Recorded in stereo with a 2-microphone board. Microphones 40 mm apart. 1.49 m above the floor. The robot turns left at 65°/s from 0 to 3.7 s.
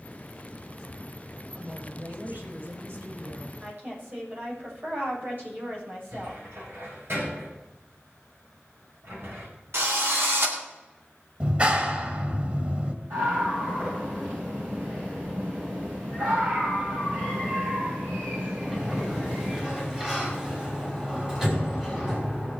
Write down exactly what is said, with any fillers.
Later, she was in the studio. I can't say, but I prefer our bread to yours myself.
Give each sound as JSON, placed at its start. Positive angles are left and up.
{"t": 1.5, "sound": "a woman speaking", "azimuth_deg": 5, "distance_m": 5.5}
{"t": 3.6, "sound": "a woman speaking", "side_deg": -60, "distance_m": 7.5}
{"t": 6.1, "sound": "a cupboard door", "side_deg": -80, "distance_m": 6.0}
{"t": 9.7, "sound": "a drill", "side_deg": -80, "distance_m": 3.5}
{"t": 11.4, "sound": "a clap", "side_deg": -35, "distance_m": 2.5}
{"t": 13.1, "sound": "a scream", "side_deg": -55, "distance_m": 9.0}
{"t": 18.6, "sound": "a sliding door", "side_deg": -20, "distance_m": 5.0}